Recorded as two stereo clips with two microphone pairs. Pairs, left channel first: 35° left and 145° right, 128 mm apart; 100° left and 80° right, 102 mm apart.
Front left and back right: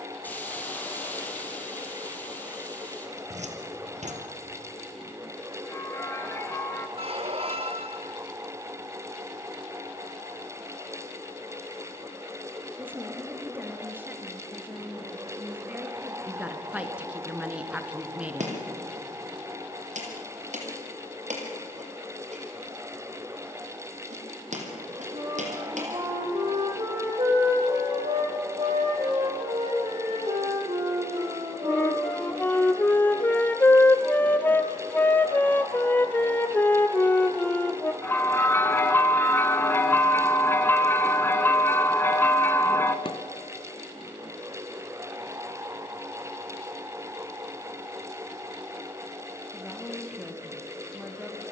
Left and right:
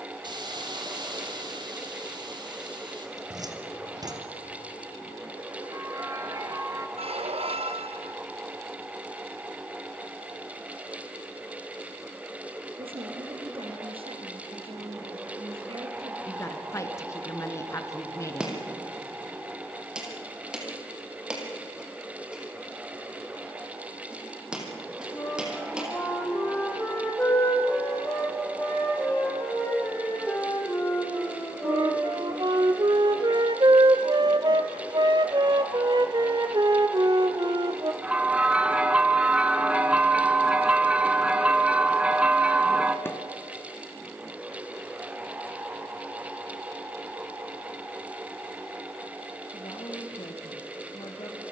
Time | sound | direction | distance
0.2 | a hiss | 40° right | 3 m
3.2 | a cupboard door | 130° right | 2.5 m
5.6 | a bell | 30° right | 1.6 m
7.0 | a squeak | 100° right | 1.7 m
12.8 | a woman speaking | 70° right | 3 m
16.3 | a woman speaking | 140° left | 1.9 m
18.4 | chopping | 160° right | 4 m
25.1 | a flute | 175° left | 4.5 m
31.6 | a flute | 40° right | 1.0 m
38.0 | a bell | 15° right | 1.2 m
43.0 | a pop | 45° left | 1.1 m
49.5 | a woman speaking | 130° left | 3 m